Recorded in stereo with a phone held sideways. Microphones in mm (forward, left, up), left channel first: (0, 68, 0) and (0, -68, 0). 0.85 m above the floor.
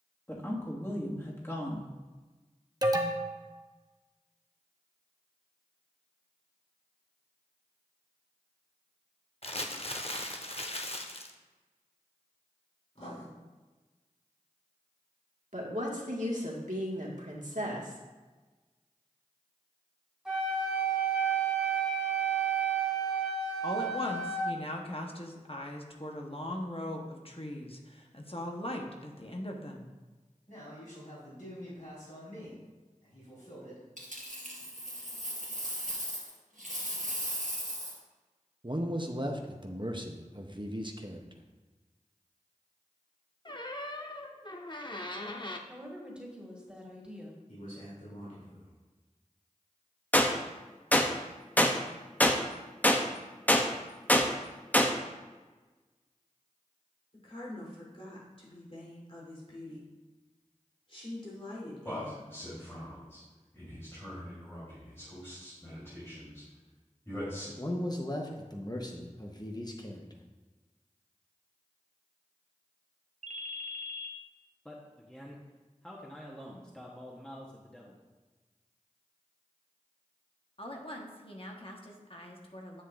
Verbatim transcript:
but Uncle William had gone. But what's the use of being a princess All at once he now cast his eyes toward a long row of trees and saw a light at the end of them. Now you shall have the doom you passed on me. And he fulfilled it. One was left at the mercy of Vivi's character. However ridiculous that idea, he was at the rendezvous. The cardinal forgot to be vain of his beauty. She delighted. But, said Franz, in his turn interrupting his host's meditations, you had seen. One was left at the mercy of Vivi's character. But, again, how can I alone stop all the mouths of the devil? All at once, he now cast his eyes toward a long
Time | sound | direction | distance
0.3 | a woman speaking | 20° left (ahead or behind) | 1.6 m
2.8 | an alarm | 30° right (ahead or behind) | 0.7 m
9.4 | crumpling | 50° left (ahead or behind) | 0.7 m
12.9 | writing | 55° left (ahead or behind) | 4 m
15.5 | a woman speaking | 70° right (ahead or behind) | 1.7 m
20.2 | a flute | 5° right (ahead or behind) | 2.5 m
23.6 | a woman speaking | 45° left (ahead or behind) | 1.0 m
30.5 | a man speaking | 75° left (ahead or behind) | 4 m
34.0 | a dropped coin | 70° right (ahead or behind) | 2.5 m
38.6 | a man speaking | 35° right (ahead or behind) | 0.7 m
43.5 | a squeak | 35° left (ahead or behind) | 0.6 m
45.7 | a woman speaking | 5° right (ahead or behind) | 1.7 m
47.5 | a man speaking | 80° left | 3 m
50.1 | a gunshot | 10° left (ahead or behind) | 0.6 m
57.1 | a woman speaking | 45° left (ahead or behind) | 3 m
61.8 | a man speaking | 20° left (ahead or behind) | 3.5 m
67.6 | a man speaking | 30° left (ahead or behind) | 0.8 m
73.2 | a ringtone | 65° right (ahead or behind) | 0.9 m
74.7 | a man speaking | 5° left (ahead or behind) | 1.0 m
80.6 | a woman speaking | 40° left (ahead or behind) | 1.2 m